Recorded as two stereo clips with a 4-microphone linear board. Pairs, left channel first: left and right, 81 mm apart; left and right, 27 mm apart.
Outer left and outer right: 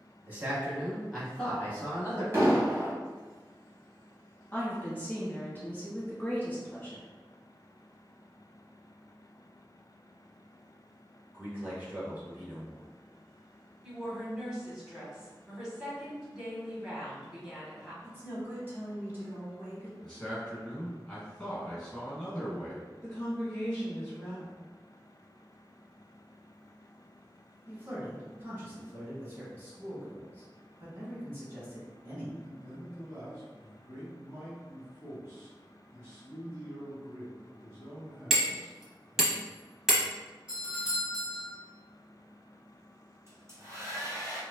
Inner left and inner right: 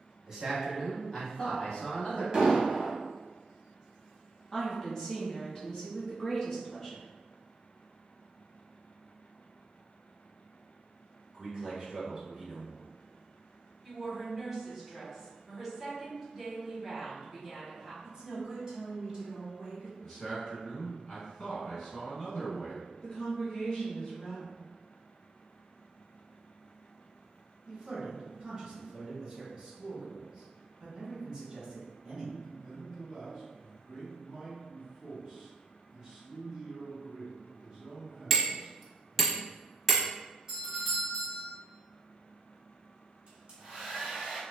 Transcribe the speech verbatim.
This afternoon, I thought I saw another couple. I have been seeing their intimacy with the greatest pleasure. Greek-like struggles would eat him. He wore her nurse's dress, for her second daily round began at half. It's no good telling me to go away. This afternoon, I thought I saw another way. The congregation is round. He flirted, consciously flirted with certain schoolgirls, but never even suggested anything. Nevertheless, a great might and force, he slew the Earl Grey with his own hands.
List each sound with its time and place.
0.3 s a man speaking: 25° right (ahead or behind), 1.2 m; by 2.2 s 40° left (ahead or behind), 1.2 m
2.3 s an explosion: 30° right (ahead or behind), 0.9 m
4.5 s a woman speaking: 25° left (ahead or behind), 1.1 m
11.3 s a man speaking: 20° right (ahead or behind), 1.3 m
13.8 s a woman speaking: 10° right (ahead or behind), 1.1 m
18.0 s a woman speaking: 25° right (ahead or behind), 1.0 m
20.0 s a man speaking: 10° left (ahead or behind), 1.6 m
23.0 s a woman speaking: 15° left (ahead or behind), 1.4 m
27.7 s a man speaking: 30° right (ahead or behind), 1.1 m
32.4 s a man speaking: 25° right (ahead or behind), 1.8 m
38.3 s hammering: 5° right (ahead or behind), 0.7 m
40.5 s a doorbell: 15° right (ahead or behind), 1.4 m
43.3 s a hair dryer: 35° right (ahead or behind), 1.7 m